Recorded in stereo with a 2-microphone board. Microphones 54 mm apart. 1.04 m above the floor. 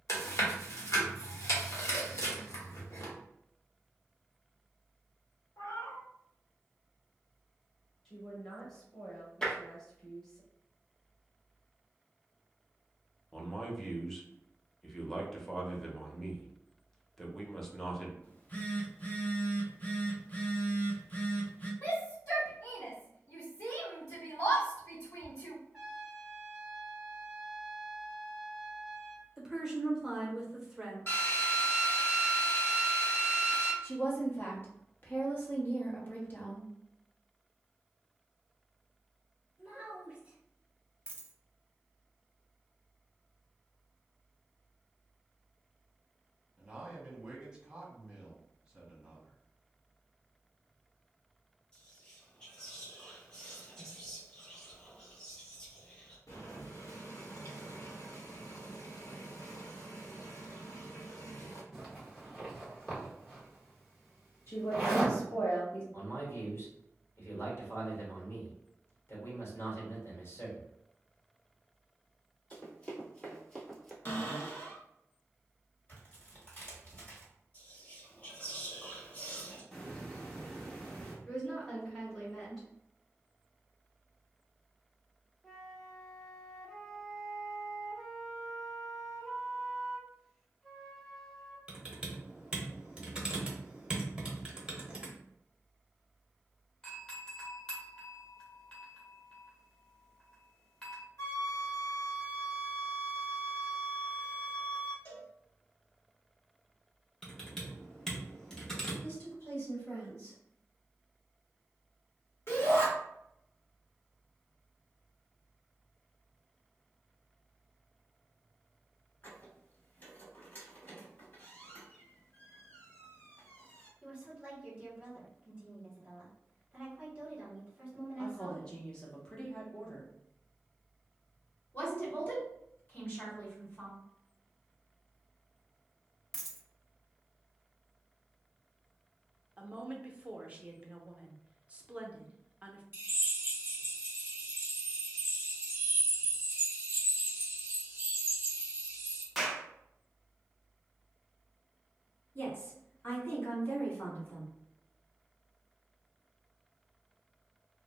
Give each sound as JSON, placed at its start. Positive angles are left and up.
{"t": 0.1, "sound": "chewing", "side_deg": 70, "distance_m": 0.9}
{"t": 5.6, "sound": "a cat meowing", "side_deg": 55, "distance_m": 0.7}
{"t": 8.1, "sound": "a woman speaking", "side_deg": 10, "distance_m": 0.7}
{"t": 9.4, "sound": "tapping", "side_deg": 10, "distance_m": 0.6}
{"t": 13.3, "sound": "a man speaking", "side_deg": 5, "distance_m": 0.7}
{"t": 18.2, "sound": "a phone buzzing", "side_deg": 30, "distance_m": 0.6}
{"t": 21.8, "sound": "a shout", "side_deg": 50, "distance_m": 1.2}
{"t": 25.7, "sound": "a trumpet", "side_deg": 0, "distance_m": 1.0}
{"t": 29.4, "sound": "a woman speaking", "side_deg": -10, "distance_m": 0.8}
{"t": 31.1, "sound": "a drill", "side_deg": 50, "distance_m": 1.4}
{"t": 33.8, "sound": "a woman speaking", "side_deg": 40, "distance_m": 0.9}
{"t": 39.6, "sound": "a child speaking", "side_deg": -20, "distance_m": 1.4}
{"t": 41.1, "sound": "a dropped coin", "side_deg": -40, "distance_m": 0.7}
{"t": 46.6, "sound": "a man speaking", "side_deg": -15, "distance_m": 1.4}
{"t": 51.7, "sound": "whispering", "side_deg": 15, "distance_m": 0.9}
{"t": 56.3, "sound": "boiling", "side_deg": 80, "distance_m": 0.9}
{"t": 61.7, "sound": "a zipper", "side_deg": 10, "distance_m": 1.2}
{"t": 64.5, "sound": "a woman speaking", "side_deg": 50, "distance_m": 1.3}
{"t": 65.9, "sound": "a man speaking", "side_deg": 50, "distance_m": 1.1}
{"t": 72.5, "sound": "running footsteps", "side_deg": 20, "distance_m": 1.8}
{"t": 74.0, "sound": "a cupboard door", "side_deg": 35, "distance_m": 0.6}
{"t": 75.9, "sound": "tearing paper", "side_deg": 30, "distance_m": 1.5}
{"t": 77.5, "sound": "whispering", "side_deg": 30, "distance_m": 1.4}
{"t": 79.7, "sound": "a hiss", "side_deg": 10, "distance_m": 1.0}
{"t": 81.2, "sound": "a woman speaking", "side_deg": 10, "distance_m": 1.1}
{"t": 85.4, "sound": "a flute", "side_deg": 5, "distance_m": 0.6}
{"t": 91.7, "sound": "typing on a keyboard", "side_deg": -20, "distance_m": 0.8}
{"t": 96.8, "sound": "a doorbell", "side_deg": 15, "distance_m": 0.9}
{"t": 101.2, "sound": "a flute", "side_deg": 55, "distance_m": 1.1}
{"t": 105.0, "sound": "a cowbell", "side_deg": 35, "distance_m": 1.6}
{"t": 107.2, "sound": "typing on a keyboard", "side_deg": 10, "distance_m": 0.8}
{"t": 109.0, "sound": "a woman speaking", "side_deg": 55, "distance_m": 1.2}
{"t": 112.5, "sound": "a shout", "side_deg": 45, "distance_m": 1.5}
{"t": 119.2, "sound": "a squeak", "side_deg": 35, "distance_m": 1.0}
{"t": 124.0, "sound": "a woman speaking", "side_deg": -15, "distance_m": 1.4}
{"t": 128.2, "sound": "a woman speaking", "side_deg": 15, "distance_m": 0.7}
{"t": 131.7, "sound": "a woman speaking", "side_deg": 35, "distance_m": 1.5}
{"t": 136.3, "sound": "a dropped coin", "side_deg": 5, "distance_m": 0.6}
{"t": 139.6, "sound": "a woman speaking", "side_deg": -25, "distance_m": 0.6}
{"t": 142.9, "sound": "a drill", "side_deg": -40, "distance_m": 0.7}
{"t": 149.3, "sound": "a clap", "side_deg": 0, "distance_m": 0.9}
{"t": 152.3, "sound": "a woman speaking", "side_deg": 35, "distance_m": 1.2}